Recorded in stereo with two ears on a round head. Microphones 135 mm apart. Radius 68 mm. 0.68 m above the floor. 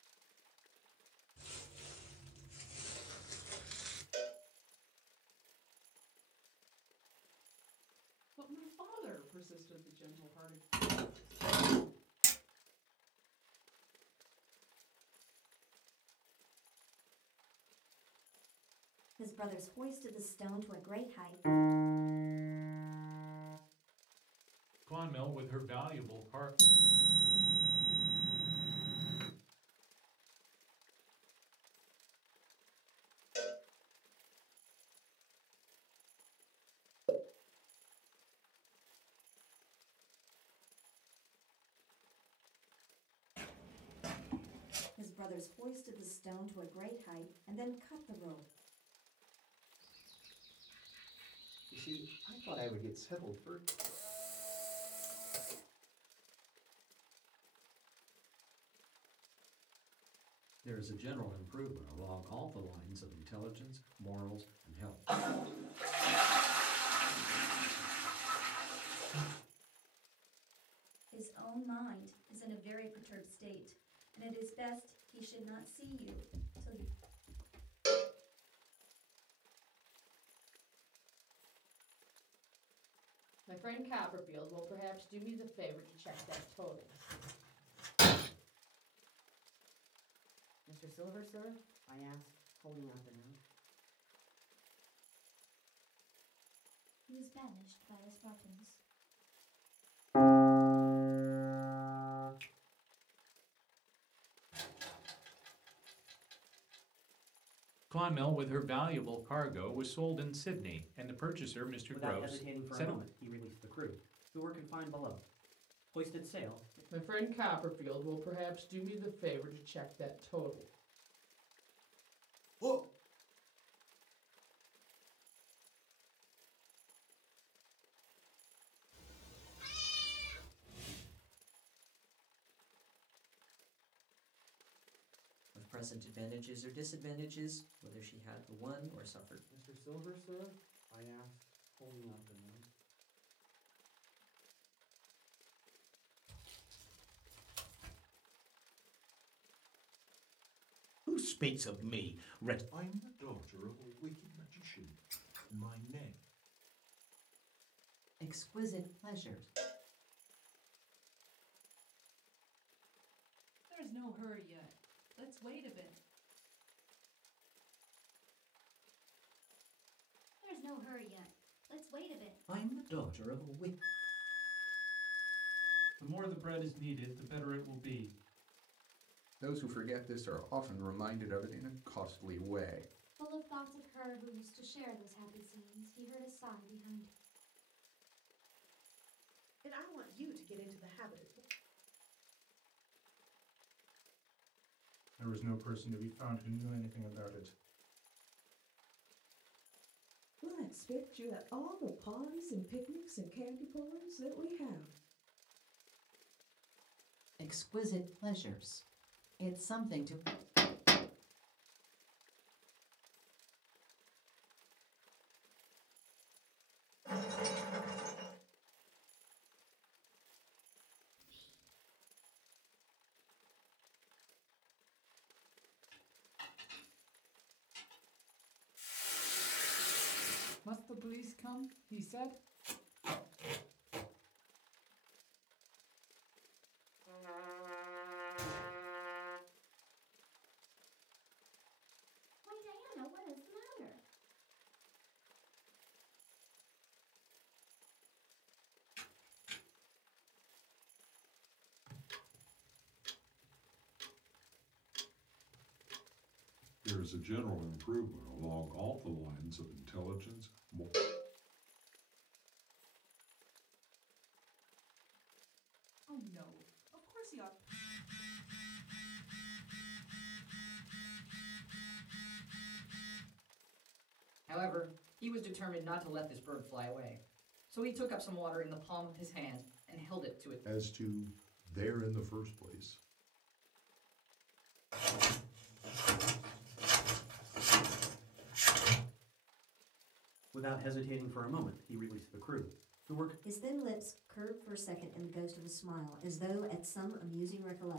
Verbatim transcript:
But my father, persisted the gentle-hearted. His brothers hoisted the stone to a great height. Clonmel, with her valuable part. His brothers hoisted the stone to a great height and then cut the rope. You see, I thought I would get settled first. There is a general improvement along all the lines of intelligence, morals, and health. His own mind is in a very perturbed state, and it is best he should not see you till you... My friend Copperfield will perhaps do me the favor to check that total. Mister Silver, sir? I asked, holding out the note. He was banished by the Spartans. Clonmel, with her valuable cargo, was sold in Sydney, and the purchaser, Mister Without Gross, hesitating for a moment, he released the crew, who were confined below. Hoisted sail. My friend Copperfield will perhaps do me the favor to check that total. Whoa! With present advantages or disadvantages, whether she had the one or suffered. Mister Silver, sir? I asked, holding out the note. Who speaks of me? Red. I'm the daughter of a wicked magician. My name. Exquisite pleasures. There's no hurry yet. Let's wait a bit. There's no hurry yet. Let's wait a bit. I'm the daughter of a wicked. The more the bread is needed, the better it will be. Those who forget this are often reminded of it in a costly way. Full of thoughts of her who used to share those happy scenes, he heard a sigh behind him. And I want you to get into the habit of... There was no person to be found who knew anything about it. Well, I expect you at all the parties and picnics and candy parties that we have. Exquisite pleasures. It's something to... Must the police come? He said. There is a general improvement along all the lines of intelligence. Oh no, of course he ought. However, he was determined not to let this bird fly away. So he took up some water in the palm of his hand and held it to it. As to there in the first place. Without hesitating for a moment, he released the crew. The work. His thin lips curved for a second in the ghost of a smile, as though at some amusing recollection.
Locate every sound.
1.4 s footsteps: 50° left (ahead or behind), 1.6 m; by 4.0 s 5° right (ahead or behind), 0.7 m
4.1 s a cowbell: 40° right (ahead or behind), 0.9 m
8.4 s a woman speaking: 15° left (ahead or behind), 0.9 m
10.7 s chewing: 25° right (ahead or behind), 1.4 m
12.2 s hammering: 20° right (ahead or behind), 0.9 m
19.2 s a woman speaking: 5° left (ahead or behind), 0.9 m
21.4 s a piano: 60° left (ahead or behind), 1.3 m
24.9 s a man speaking: 5° right (ahead or behind), 1.1 m
26.6 s a chime: 10° left (ahead or behind), 0.6 m
33.4 s a cowbell: 50° left (ahead or behind), 1.0 m
37.1 s a pop: 30° right (ahead or behind), 0.6 m
43.4 s footsteps: 15° left (ahead or behind), 0.9 m; by 44.9 s 30° right (ahead or behind), 0.8 m
45.0 s a woman speaking: 35° left (ahead or behind), 1.0 m
49.8 s a bird: 20° left (ahead or behind), 1.5 m
51.7 s a man speaking: 25° left (ahead or behind), 1.4 m
53.7 s a camera shutter: centre (ahead or behind), 1.0 m
60.6 s a man speaking: 30° left (ahead or behind), 1.3 m
65.1 s a toilet flushing: 10° right (ahead or behind), 0.6 m
71.1 s a woman speaking: 55° left (ahead or behind), 1.3 m
75.8 s running footsteps: 40° right (ahead or behind), 0.8 m; by 77.7 s 10° left (ahead or behind), 1.3 m
77.8 s a cowbell: 30° right (ahead or behind), 0.8 m
83.5 s a woman speaking: 30° left (ahead or behind), 1.1 m
86.0 s scissors: 20° left (ahead or behind), 1.6 m
88.0 s breaking glass: 55° left (ahead or behind), 1.9 m
90.7 s a man speaking: 25° left (ahead or behind), 0.8 m
97.1 s a woman speaking: 50° left (ahead or behind), 2 m
100.1 s a piano: 40° left (ahead or behind), 0.6 m
102.4 s a finger snap: 5° left (ahead or behind), 1.9 m
104.5 s a rattle: 10° left (ahead or behind), 1.3 m
107.9 s a man speaking: centre (ahead or behind), 0.5 m
111.9 s a man speaking: 40° left (ahead or behind), 0.7 m
116.9 s a woman speaking: 20° right (ahead or behind), 0.7 m
122.6 s a shout: 20° left (ahead or behind), 0.6 m
128.9 s a cat meowing: 50° left (ahead or behind), 0.6 m
130.6 s a whoosh: 50° left (ahead or behind), 1.3 m
135.6 s a man speaking: 20° right (ahead or behind), 0.7 m
139.5 s a man speaking: 25° left (ahead or behind), 1.6 m
146.3 s sawing: 30° right (ahead or behind), 0.7 m
151.1 s a man speaking: 5° left (ahead or behind), 0.5 m
152.7 s a man speaking: 30° left (ahead or behind), 1.6 m
155.1 s scissors: 50° left (ahead or behind), 1.8 m
158.2 s a woman speaking: 20° left (ahead or behind), 0.8 m
159.6 s a cowbell: 40° right (ahead or behind), 0.5 m
163.7 s a woman speaking: 40° right (ahead or behind), 1.2 m
170.4 s a woman speaking: 40° left (ahead or behind), 1.2 m
172.5 s a man speaking: 30° left (ahead or behind), 0.7 m
173.8 s a flute: 15° left (ahead or behind), 1.3 m
176.0 s a man speaking: 45° right (ahead or behind), 1.5 m
179.4 s a man speaking: 25° right (ahead or behind), 0.5 m
183.2 s a woman speaking: 35° left (ahead or behind), 1.7 m
189.6 s a woman speaking: 35° right (ahead or behind), 0.9 m
191.5 s a finger snap: 55° right (ahead or behind), 0.6 m
195.2 s a man speaking: 45° left (ahead or behind), 2 m
200.4 s a woman speaking: 15° left (ahead or behind), 0.7 m
207.4 s a woman speaking: 30° left (ahead or behind), 0.7 m
210.3 s hammering: 20° left (ahead or behind), 0.5 m
217.1 s a rattle: 25° left (ahead or behind), 1.3 m
221.2 s whispering: 20° right (ahead or behind), 1.1 m
225.9 s dishes clattering: 55° left (ahead or behind), 1.6 m
228.8 s frying: 75° left (ahead or behind), 0.6 m
230.7 s a man speaking: 20° left (ahead or behind), 0.5 m
232.6 s tape being pulled: 10° right (ahead or behind), 0.9 m
237.1 s a trumpet: 15° left (ahead or behind), 0.8 m
238.4 s a gunshot: 50° left (ahead or behind), 1.8 m
242.4 s a woman speaking: 10° right (ahead or behind), 1.6 m
249.0 s a camera shutter: 55° left (ahead or behind), 1.9 m
251.9 s ticking: 70° right (ahead or behind), 0.7 m
256.8 s a man speaking: 5° right (ahead or behind), 1.7 m
260.9 s a cowbell: 35° left (ahead or behind), 0.9 m
266.1 s a woman speaking: 15° left (ahead or behind), 2 m
267.6 s a phone buzzing: 50° left (ahead or behind), 0.8 m
274.5 s a man speaking: 5° left (ahead or behind), 2 m
280.6 s a man speaking: 20° right (ahead or behind), 0.7 m
284.9 s scissors: 35° right (ahead or behind), 1.5 m
290.5 s a man speaking: 25° left (ahead or behind), 0.7 m
293.4 s a woman speaking: 20° left (ahead or behind), 1.8 m